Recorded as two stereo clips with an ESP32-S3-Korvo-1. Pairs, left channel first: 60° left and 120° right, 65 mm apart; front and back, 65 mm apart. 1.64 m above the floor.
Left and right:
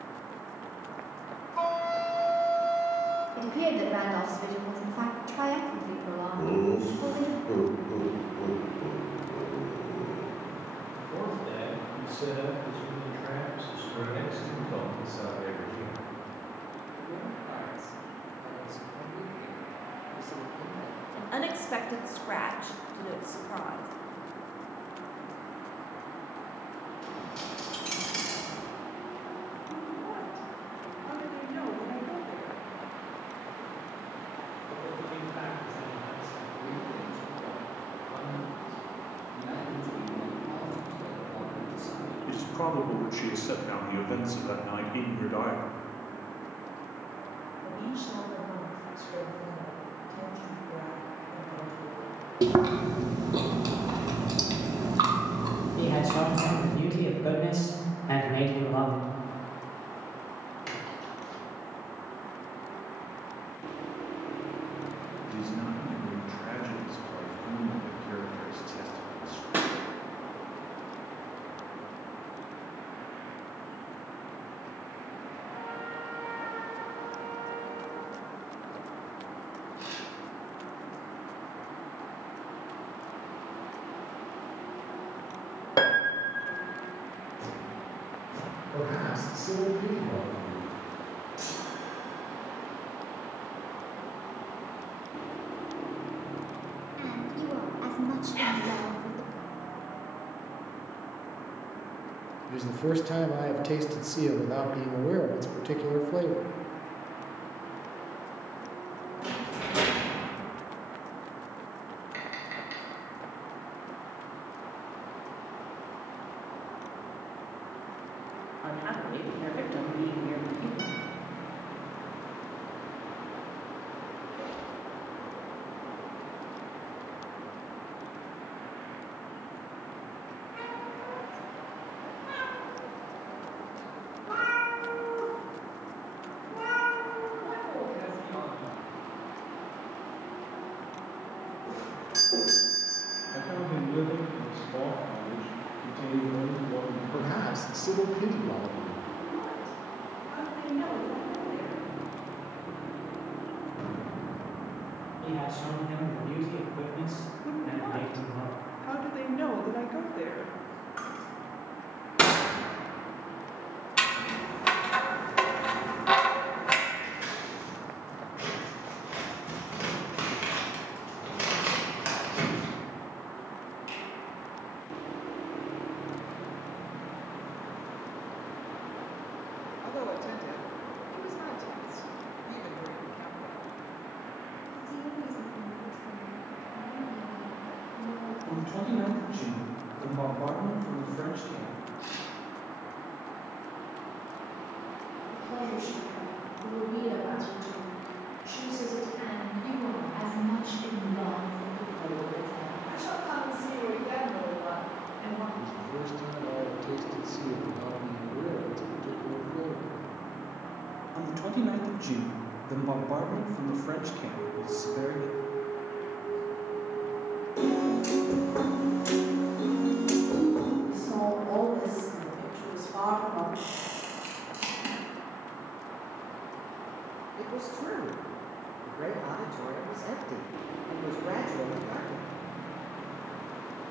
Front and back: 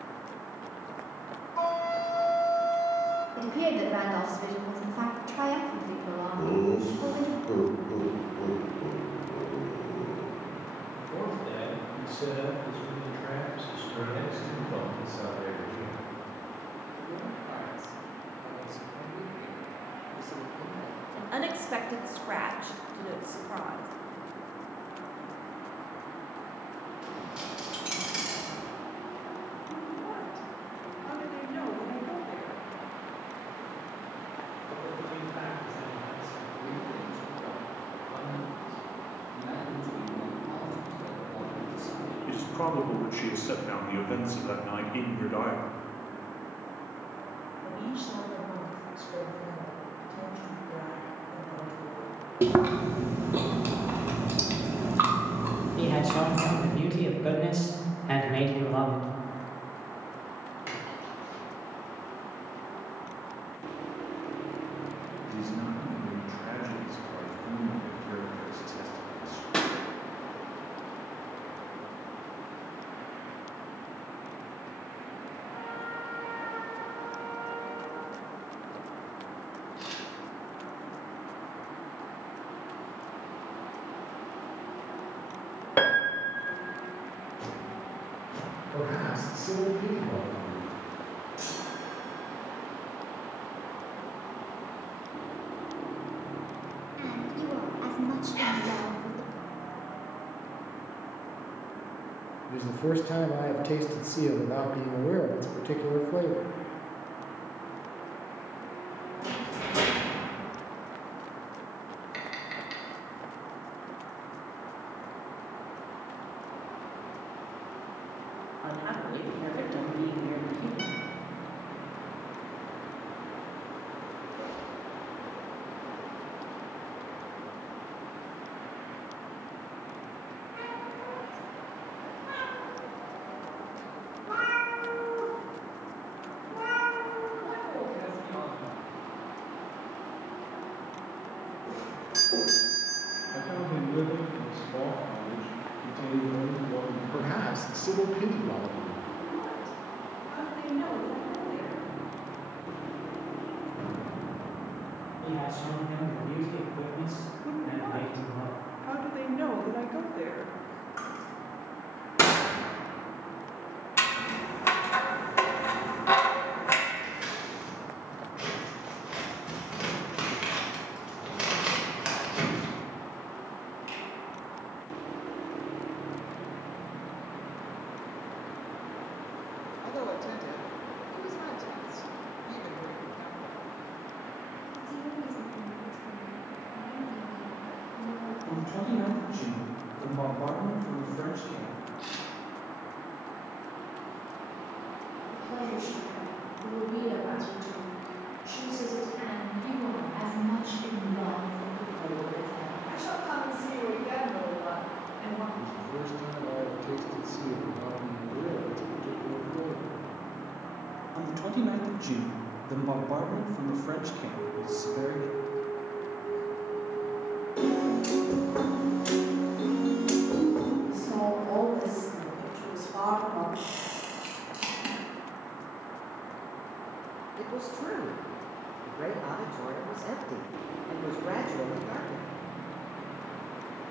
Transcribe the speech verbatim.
It appeared that Randolph's vision was in fact triumphantly prolonged. A Oof. little. Mm, mm, mm, mm, mm. The fourth day, he set up his wooden traps as The straight as next he two could. ponies saw their dream. Grim parts almost everything received input from Unexpected Scratch, to its surprise. What? How did they know when I got there? The opening factors analyzed three things were wrong. Fundamentals. Humanity went after what we decided. It is probable that she has set down the events of that night in her diary. And each summer month spread thinner, tinged with black and volatility. He had shown him the beauty of goodness and made him love it. It is not when great tragedies play formal that characters test against strength. Perhaps the civil pity button worked. And you are as much in love with the. It is the first time I have tasted Sia without being aware of its particular flavor. Unhappily, their victim being merely human. Michael Cassiano. I found him living in a small cottage containing only one room. Perhaps the civil pity button worked. What? How did they know when I got there? He had shown him the beauty of goodness and made What? him love it. How did they know that I got there? Although attentive, he was not tense, even during the countdown. I can see why he's looking at what's going on. More immediate, more. On the twenty-ninth of June, the bombardment from the French camp. The pleasure strider, the libido has returned. Chooses it, and you are as much in love with the board as ever. I shall come and see you again, little one. And what? It is the first time I have tasted Sia without being aware of its particular flavor. On the twenty-ninth of June, the bombardment from the French camp was very. He saw all this, and the picture was far too lovely. It was true. The great auditorium was empty and was gradually darkening.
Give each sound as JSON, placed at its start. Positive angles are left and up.
{"t": 1.6, "sound": "a flute", "azimuth_deg": -15, "distance_m": 0.6}
{"t": 3.4, "sound": "a woman speaking", "azimuth_deg": -150, "distance_m": 1.1}
{"t": 6.4, "sound": "laughter", "azimuth_deg": 15, "distance_m": 1.0}
{"t": 10.9, "sound": "a man speaking", "azimuth_deg": -75, "distance_m": 1.4}
{"t": 13.9, "sound": "a man speaking", "azimuth_deg": 130, "distance_m": 1.0}
{"t": 17.0, "sound": "a man speaking", "azimuth_deg": -150, "distance_m": 1.1}
{"t": 21.1, "sound": "a woman speaking", "azimuth_deg": 120, "distance_m": 0.7}
{"t": 27.0, "sound": "a dropped coin", "azimuth_deg": 125, "distance_m": 1.1}
{"t": 29.7, "sound": "a woman speaking", "azimuth_deg": -70, "distance_m": 1.2}
{"t": 34.7, "sound": "a man speaking", "azimuth_deg": 175, "distance_m": 1.3}
{"t": 36.6, "sound": "a man speaking", "azimuth_deg": -150, "distance_m": 2.5}
{"t": 42.3, "sound": "a man speaking", "azimuth_deg": 50, "distance_m": 0.8}
{"t": 47.6, "sound": "a woman speaking", "azimuth_deg": -110, "distance_m": 2.5}
{"t": 52.4, "sound": "chewing", "azimuth_deg": -125, "distance_m": 0.7}
{"t": 55.8, "sound": "a man speaking", "azimuth_deg": 80, "distance_m": 1.4}
{"t": 60.7, "sound": "a splash", "azimuth_deg": 140, "distance_m": 1.8}
{"t": 65.3, "sound": "a man speaking", "azimuth_deg": 165, "distance_m": 1.1}
{"t": 69.5, "sound": "a pop", "azimuth_deg": -75, "distance_m": 0.7}
{"t": 75.5, "sound": "a trumpet", "azimuth_deg": -110, "distance_m": 2.5}
{"t": 79.8, "sound": "a camera shutter", "azimuth_deg": -90, "distance_m": 1.9}
{"t": 85.8, "sound": "a piano", "azimuth_deg": 60, "distance_m": 0.5}
{"t": 87.4, "sound": "a whoosh", "azimuth_deg": -80, "distance_m": 0.7}
{"t": 88.7, "sound": "a man speaking", "azimuth_deg": -130, "distance_m": 3.0}
{"t": 91.4, "sound": "a chime", "azimuth_deg": -135, "distance_m": 2.0}
{"t": 97.0, "sound": "a woman speaking", "azimuth_deg": -150, "distance_m": 0.7}
{"t": 98.3, "sound": "whispering", "azimuth_deg": 15, "distance_m": 0.8}
{"t": 102.5, "sound": "a man speaking", "azimuth_deg": -35, "distance_m": 0.6}
{"t": 109.2, "sound": "a rattle", "azimuth_deg": 165, "distance_m": 2.5}
{"t": 112.1, "sound": "tapping", "azimuth_deg": -105, "distance_m": 1.0}
{"t": 118.6, "sound": "a woman speaking", "azimuth_deg": -175, "distance_m": 1.0}
{"t": 120.8, "sound": "a guitar", "azimuth_deg": 70, "distance_m": 1.6}
{"t": 124.2, "sound": "a squeak", "azimuth_deg": 165, "distance_m": 1.3}
{"t": 130.5, "sound": "a cat meowing", "azimuth_deg": 145, "distance_m": 3.0}
{"t": 137.4, "sound": "a man speaking", "azimuth_deg": -175, "distance_m": 1.6}
{"t": 141.7, "sound": "a doorbell", "azimuth_deg": -150, "distance_m": 1.4}
{"t": 143.3, "sound": "a man speaking", "azimuth_deg": -10, "distance_m": 0.9}
{"t": 147.1, "sound": "a man speaking", "azimuth_deg": 70, "distance_m": 0.8}
{"t": 149.0, "sound": "a woman speaking", "azimuth_deg": -80, "distance_m": 2.5}
{"t": 153.8, "sound": "an explosion", "azimuth_deg": 145, "distance_m": 0.6}
{"t": 155.2, "sound": "a man speaking", "azimuth_deg": -35, "distance_m": 1.8}
{"t": 157.4, "sound": "a woman speaking", "azimuth_deg": 130, "distance_m": 0.7}
{"t": 161.0, "sound": "crushing", "azimuth_deg": -5, "distance_m": 1.5}
{"t": 164.0, "sound": "scissors", "azimuth_deg": -5, "distance_m": 0.6}
{"t": 167.0, "sound": "scissors", "azimuth_deg": -125, "distance_m": 1.5}
{"t": 173.9, "sound": "a finger snap", "azimuth_deg": -145, "distance_m": 2.0}
{"t": 179.8, "sound": "a woman speaking", "azimuth_deg": 15, "distance_m": 0.7}
{"t": 184.6, "sound": "a woman speaking", "azimuth_deg": 100, "distance_m": 3.0}
{"t": 188.4, "sound": "a man speaking", "azimuth_deg": -50, "distance_m": 1.4}
{"t": 192.0, "sound": "a camera shutter", "azimuth_deg": 100, "distance_m": 2.5}
{"t": 195.3, "sound": "a woman speaking", "azimuth_deg": -150, "distance_m": 2.0}
{"t": 199.2, "sound": "a woman speaking", "azimuth_deg": 125, "distance_m": 3.0}
{"t": 202.9, "sound": "a woman speaking", "azimuth_deg": -105, "distance_m": 2.0}
{"t": 205.5, "sound": "a man speaking", "azimuth_deg": -130, "distance_m": 0.8}
{"t": 211.2, "sound": "a man speaking", "azimuth_deg": -155, "distance_m": 0.7}
{"t": 214.3, "sound": "a flute", "azimuth_deg": -165, "distance_m": 2.0}
{"t": 217.6, "sound": "a piano", "azimuth_deg": 65, "distance_m": 1.6}
{"t": 220.8, "sound": "a woman speaking", "azimuth_deg": 180, "distance_m": 2.5}
{"t": 223.6, "sound": "a squeak", "azimuth_deg": -135, "distance_m": 1.3}
{"t": 227.4, "sound": "a man speaking", "azimuth_deg": -115, "distance_m": 0.6}